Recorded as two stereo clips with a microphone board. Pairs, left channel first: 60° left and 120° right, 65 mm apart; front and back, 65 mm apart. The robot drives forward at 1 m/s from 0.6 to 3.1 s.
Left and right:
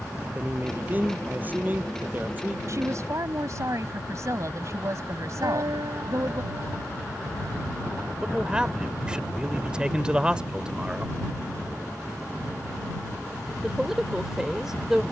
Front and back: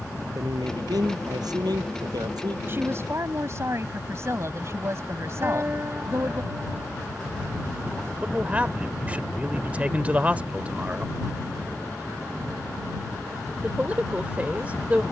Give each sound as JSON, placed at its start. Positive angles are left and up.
{"t": 0.3, "sound": "a man speaking", "azimuth_deg": 180}
{"t": 2.7, "sound": "a woman speaking", "azimuth_deg": -135}
{"t": 5.4, "sound": "a guitar", "azimuth_deg": -125}
{"t": 8.2, "sound": "a man speaking", "azimuth_deg": -170}
{"t": 13.6, "sound": "a woman speaking", "azimuth_deg": 170}